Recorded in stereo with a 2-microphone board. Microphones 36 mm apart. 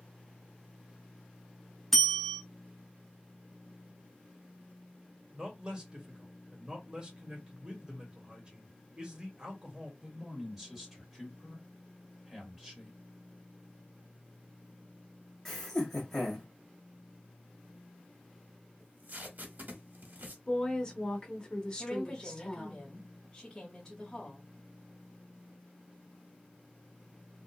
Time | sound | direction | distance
1.9 | a bell | 5° left (ahead or behind) | 1.2 m
5.3 | a man speaking | 25° right (ahead or behind) | 1.2 m
10.0 | a man speaking | 5° right (ahead or behind) | 1.8 m
15.4 | laughter | 10° left (ahead or behind) | 1.3 m
18.8 | tape being pulled | 60° right (ahead or behind) | 0.9 m
20.5 | a woman speaking | 25° left (ahead or behind) | 0.8 m
21.8 | a woman speaking | 15° left (ahead or behind) | 1.8 m